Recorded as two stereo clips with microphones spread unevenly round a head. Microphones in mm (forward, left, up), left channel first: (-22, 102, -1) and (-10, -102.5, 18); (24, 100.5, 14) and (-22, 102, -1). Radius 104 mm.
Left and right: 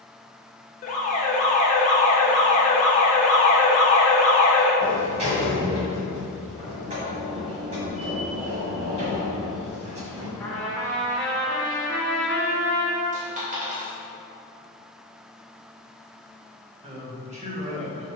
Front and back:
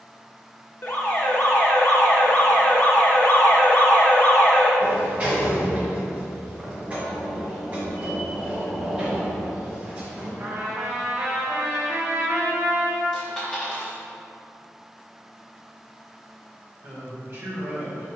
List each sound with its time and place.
0.8 s an alarm: 45° left, 1.3 m
4.8 s a sliding door: 105° right, 1.7 m
10.4 s a trumpet: straight behind, 1.4 m
13.1 s a dropped coin: 50° right, 1.5 m
16.8 s a man speaking: 145° right, 2.0 m